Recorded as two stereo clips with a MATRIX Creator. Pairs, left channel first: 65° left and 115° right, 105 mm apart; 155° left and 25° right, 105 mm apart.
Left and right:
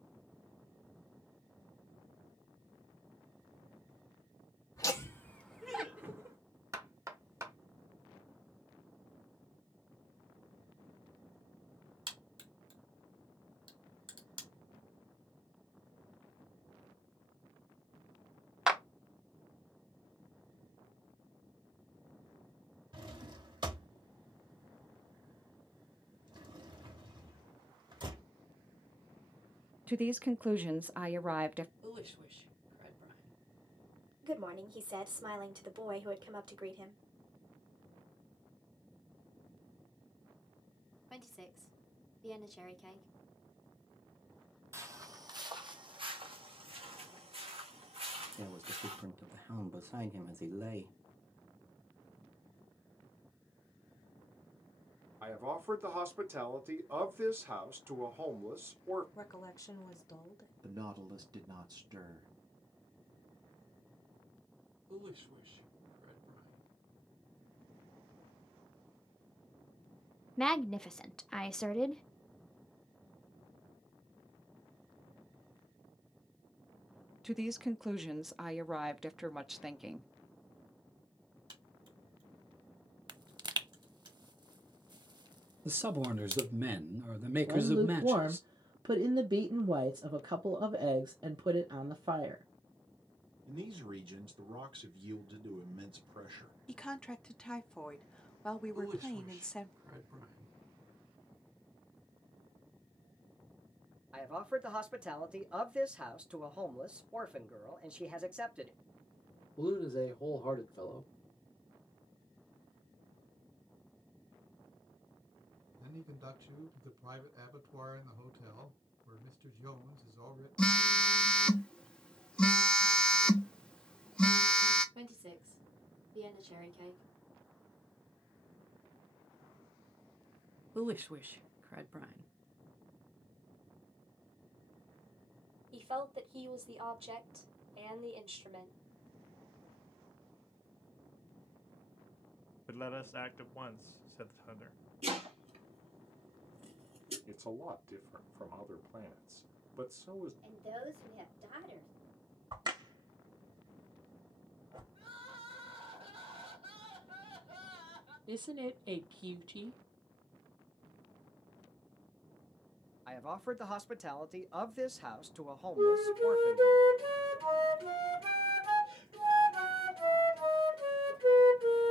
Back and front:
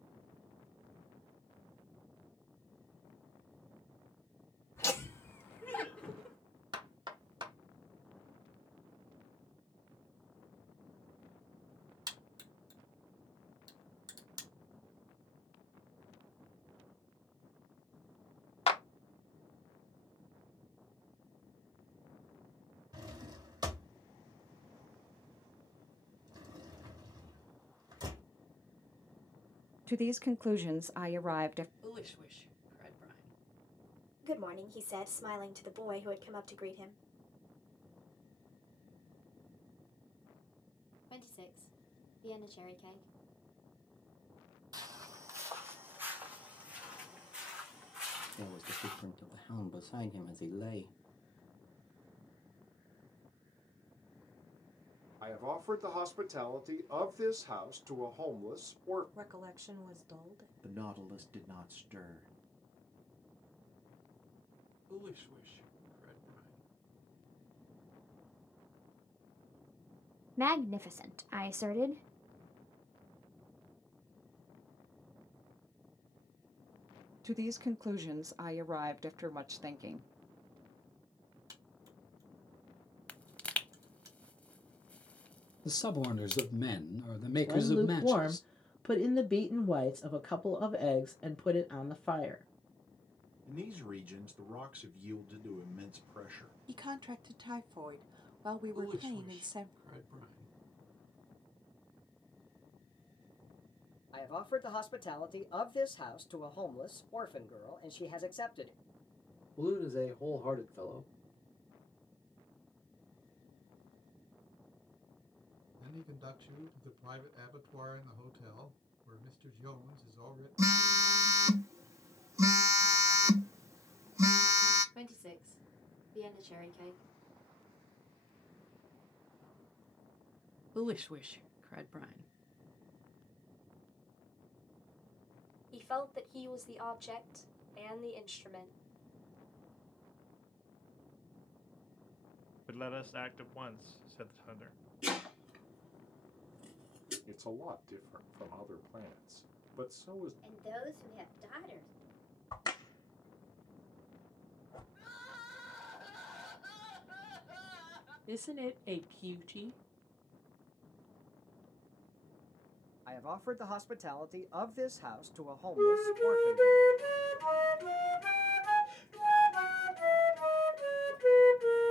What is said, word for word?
To these conclusions I arrived at... Foolish wish, cried Brian. Good morning, he said, smiling to the boy who had come up to greet him. Twenty-six. Vienna cherry cake. There was the footprint of the hound beside him as he lay. I have offered the hospitality of this house to a homeless or... Recollection was dulled. The Nautilus did not stir. Foolish wish, cried Brian. Magnificent, I asserted. To these conclusions I arrived after much thinking. The suborners of men are the makers when of matches. Warm, put in the beaten whites of a couple of eggs and put it on the fire. In these regions, the rocks have yielded to immense pressure. He contracted typhoid while we were Foolish playing wish, in San... cried Brian. I have offered the hospitality of this house to a homeless orphan girl, and she has accepted it. Balloon is a wholehearted fellow. Let me conduct you to the private abattoir in the hotel, where Mister Jones is already... Twenty-six. Vienna cherry cake. Foolish wish, cried Brian. He felt that he was the object and the instrument. But let us act at once, said the hunter. It's a lot different from other planets, but so is... And those who have daughters. Isn't it a beauty? I have offered the hospitality of this house to a homeless orphan.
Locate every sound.
4.8 s laughter: 105° left, 1.2 m; by 6.4 s 120° right, 1.0 m
6.7 s knocking: 55° right, 1.2 m
12.1 s a crack: 75° right, 2.5 m
18.7 s a clap: 165° left, 0.9 m
22.9 s a drawer: 70° right, 1.1 m
29.9 s a woman speaking: 55° right, 0.5 m
31.8 s a woman speaking: 105° right, 3 m
34.2 s a woman speaking: 75° right, 1.7 m
41.1 s a woman speaking: 160° left, 1.4 m
44.7 s footsteps: 60° right, 0.9 m; by 49.0 s 110° right, 3 m
48.4 s a man speaking: 170° right, 1.0 m
55.2 s a man speaking: 55° right, 1.2 m
59.1 s a woman speaking: 25° left, 0.9 m
60.6 s a man speaking: 85° right, 0.8 m
64.9 s a woman speaking: 90° right, 3 m
70.4 s a woman speaking: 10° right, 0.5 m
77.2 s a woman speaking: 25° right, 0.6 m
81.5 s a crack: 80° right, 3 m
83.1 s a pop: 130° right, 0.6 m
85.7 s a man speaking: 175° right, 0.8 m
87.5 s a woman speaking: 125° right, 0.8 m
93.5 s a man speaking: 95° right, 2 m
96.7 s a woman speaking: 10° right, 0.8 m
98.7 s a woman speaking: 60° right, 1.8 m
104.1 s a man speaking: 170° left, 1.1 m
109.6 s a man speaking: 95° left, 1.3 m
115.8 s a man speaking: 65° right, 2 m
120.6 s a phone buzzing: 5° right, 0.6 m
125.0 s a woman speaking: 105° right, 2.5 m
130.8 s a woman speaking: 85° right, 0.6 m
135.7 s a woman speaking: 110° right, 2.5 m
142.7 s a man speaking: 95° left, 0.5 m
145.0 s chopping: 105° right, 2 m
147.3 s a man speaking: 60° right, 1.0 m
150.4 s a woman speaking: 100° right, 3 m
152.5 s a crack: 155° right, 1.0 m
154.9 s crying: 115° right, 2.5 m
158.3 s a woman speaking: 80° right, 0.9 m
163.1 s a man speaking: 25° right, 0.5 m
165.8 s a flute: 115° right, 2 m